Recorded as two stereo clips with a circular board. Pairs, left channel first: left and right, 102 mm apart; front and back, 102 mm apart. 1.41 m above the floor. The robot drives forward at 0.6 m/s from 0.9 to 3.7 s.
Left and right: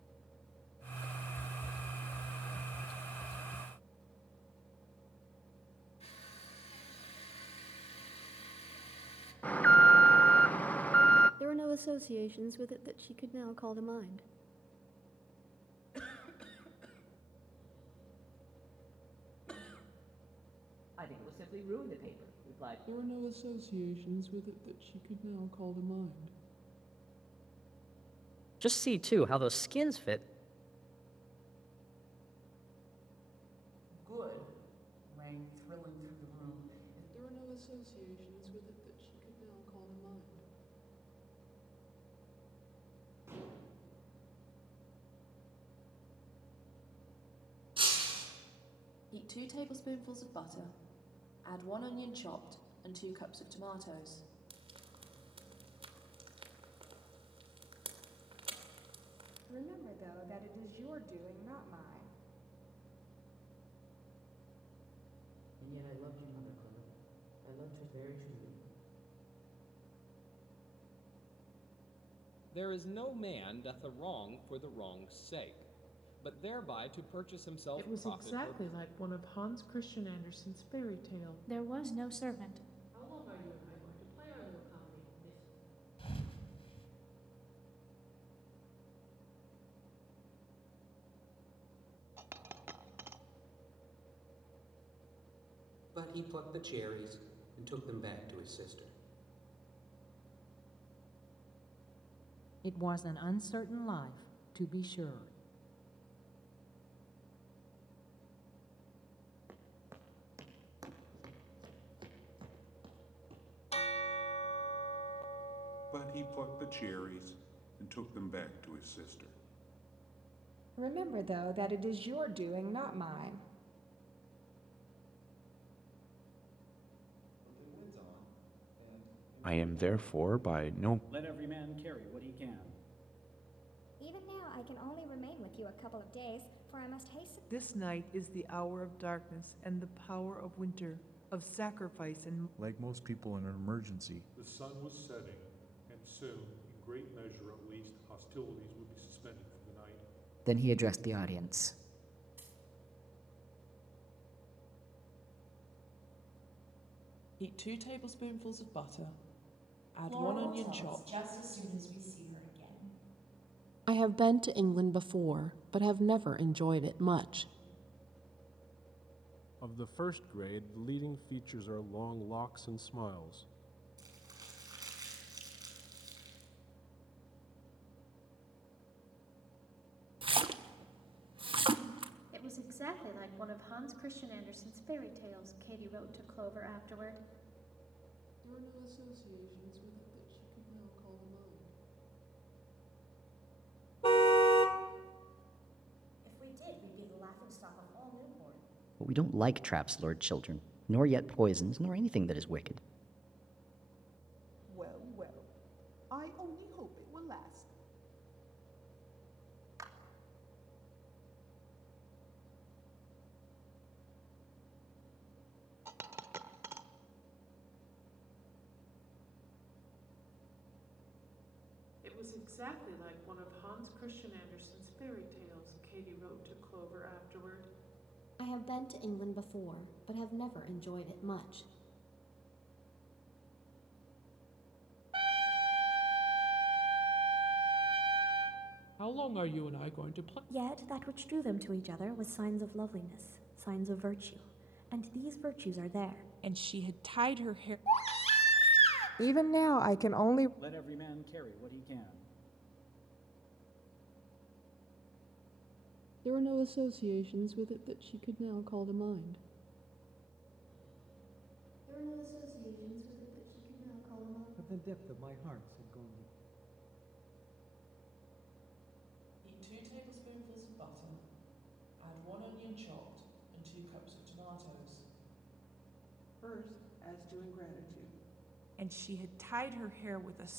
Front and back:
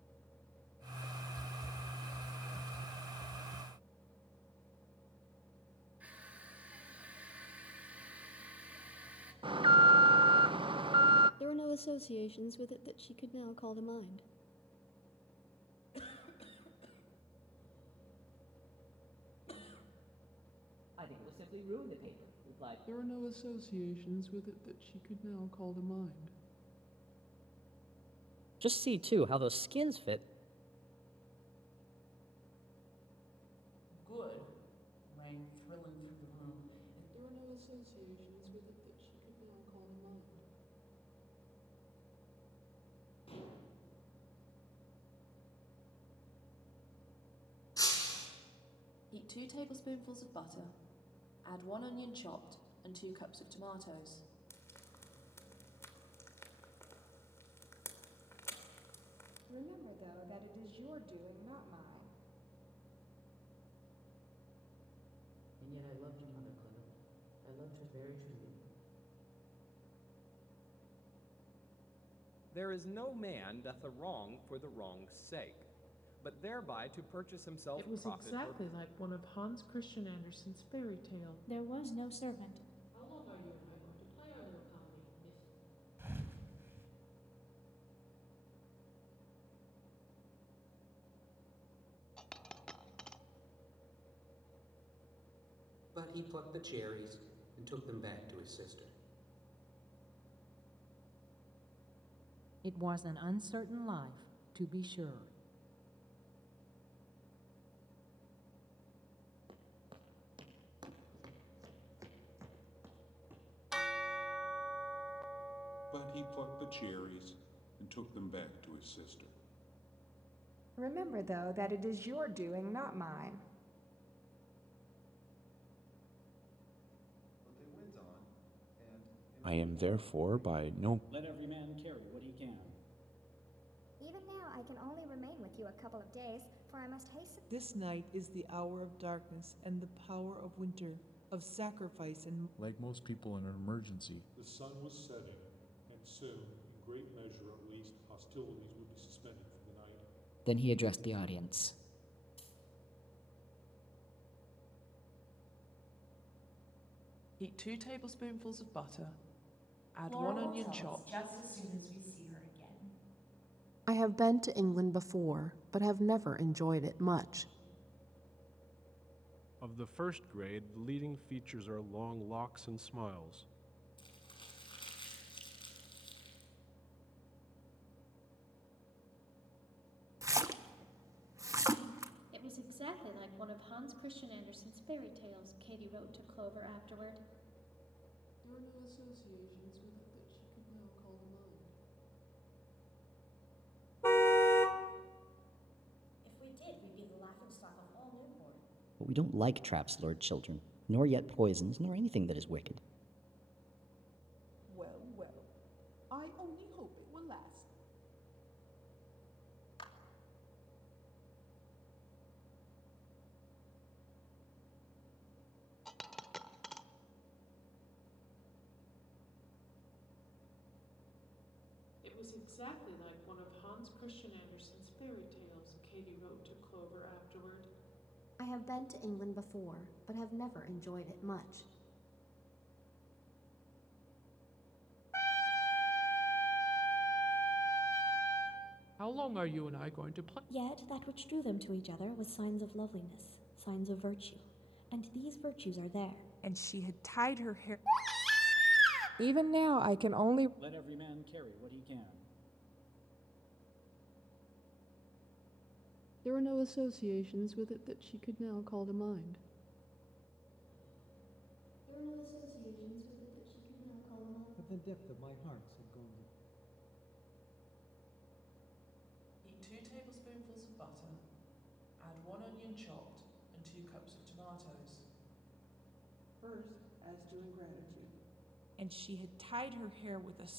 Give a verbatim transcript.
There were no associations with it that she could now call to mind. I think it will simply ruin the paper, replied. There were no associations with it that she could now call to mind. Just see, too, how those skins fit. Good, rang thrilling through the room. There were no associations with it that she could now call to mind. Heat two tablespoonfuls of butter. Add one onion chopped and two cups of tomatoes. Remember, though, that it is your doing, not mine. And yet I loved you, Mother Clement. I loved her very truly. There is no man doth a wrong for the wrong's sake, but thereby to purchase himself. It was exactly like one of Hans Christian Andersen's fairy tale. There was no servant. How long are you and I going to play our little comedy, Miss? But he plucked the cherries and took them back to his sister. It was an uncertain life, to be sure. But he plucked the cherries and took them back to his sister. Remember, though, that it is your doing, not mine. I am therefore by no... Let every man carry what he can. Even now I can only remain with you a couple of days, for I must hasten... This night is the hour of darkness and the power of winter, of sacrifice and... Like most people in an emergency. The sun was setting, and soon, in great measure at least, hostilities would be suspended for the night. Then he addressed the audience. Heat two tablespoonfuls of butter. Add Laurel one onion chopped. Just as soon as we see her again. I have been to England before, but have never enjoyed it much. Of the first grade, the leading features are long locks and smiles. It was exactly like one of Hans Christian Andersen's fairy tales, Katie wrote to Clover afterward. There were no associations with it that she could now call to mind. If we did, we'd be the laughing stock of all Newport. But we don't like traps, Lord Chiltern, nor yet poisons, nor anything that is wicked. Well, well, I only hope it will last. It was exactly like one of Hans Christian Andersen's fairy tales, Katie wrote to Clover afterward. I have been to England before, but have never enjoyed it much. How long are you and I going to play? Yet that which drew them to each other was signs of loveliness, signs of virtue, and these virtues are there. And she had tied her hair... Even now, I can only... Let every man carry what he can. There were no associations with it that she could now call to mind. There were no associations with it that she could now call to mind. But the depth of my heart had gone. Heat two tablespoonfuls of butter. Add one onion chopped and two cups of tomatoes. First, as due in gratitude. And she had tied her hair with a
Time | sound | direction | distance
6.0 | crushing | 105° left | 3 m
9.4 | an alarm | 160° left | 0.6 m
11.4 | a woman speaking | 20° right | 0.7 m
15.9 | a cough | 10° left | 3.5 m
21.0 | a man speaking | 150° right | 2 m
22.9 | a woman speaking | 80° right | 1.2 m
28.6 | a man speaking | 175° left | 0.5 m
33.9 | a woman speaking | 35° right | 6 m
37.1 | a woman speaking | 175° left | 5 m
43.3 | dishes clattering | 25° right | 10 m
47.8 | breaking glass | 55° right | 7 m
49.1 | a woman speaking | 40° left | 2.5 m
54.5 | frying | 65° right | 3 m
59.5 | a woman speaking | 150° right | 3 m
65.6 | a woman speaking | 125° right | 4.5 m
72.5 | a man speaking | 65° left | 1.2 m
77.8 | a woman speaking | 40° left | 1.2 m
81.5 | a woman speaking | 5° left | 2.5 m
82.9 | a woman speaking | 20° right | 6.5 m
86.0 | a thud | 115° left | 3 m
92.2 | a dropped coin | 70° right | 1.0 m
96.0 | a man speaking | 135° right | 4 m
102.6 | a woman speaking | 135° left | 1.1 m
109.5 | footsteps | 160° right | 3.5 m
113.7 | a bell | 95° left | 0.7 m
115.9 | a man speaking | 25° left | 2 m
120.8 | a woman speaking | 120° right | 1.8 m
127.4 | a man speaking | 80° right | 7.5 m
129.4 | a man speaking | 170° left | 0.6 m
131.1 | a man speaking | 160° right | 2.5 m
134.0 | a woman speaking | 125° left | 2 m
137.5 | a woman speaking | 165° left | 1.2 m
142.6 | a man speaking | 35° right | 0.7 m
144.4 | a man speaking | 160° right | 4.5 m
150.5 | a man speaking | 30° right | 0.7 m
152.4 | a dropped coin | 20° right | 4.5 m
157.4 | a woman speaking | 80° left | 1.6 m
160.1 | a woman speaking | 75° right | 8 m
163.9 | a woman speaking | 125° right | 0.6 m
169.6 | a man speaking | 100° left | 0.5 m
174.0 | crumpling | 40° right | 6 m
180.2 | a splash | 120° right | 1.3 m
182.3 | a woman speaking | 155° right | 3.5 m
188.4 | a woman speaking | 45° right | 3 m
194.0 | a car horn | 65° left | 2.5 m
196.2 | a woman speaking | 30° right | 6 m
199.0 | a man speaking | 170° right | 0.6 m
204.7 | a woman speaking | 145° right | 2 m
209.8 | a clap | 35° right | 3 m
215.8 | a dropped coin | 85° right | 1.1 m
222.0 | a woman speaking | 25° right | 4.5 m
228.4 | a woman speaking | 60° left | 1.8 m
235.1 | a trumpet | 60° right | 3.5 m
239.0 | a woman speaking | 100° left | 0.9 m
240.5 | a woman speaking | 20° right | 1.4 m
246.4 | a woman speaking | 60° right | 0.5 m
247.9 | a baby crying | 90° left | 1.7 m
249.2 | a woman speaking | 145° left | 0.5 m
250.6 | a man speaking | 145° left | 1.6 m
256.2 | a woman speaking | 100° right | 0.6 m
261.9 | a woman speaking | 25° right | 8.5 m
264.6 | a man speaking | 20° right | 1.6 m
269.4 | a woman speaking | 85° right | 9 m
276.4 | a woman speaking | 150° left | 4.5 m
278.8 | a woman speaking | 155° right | 1.6 m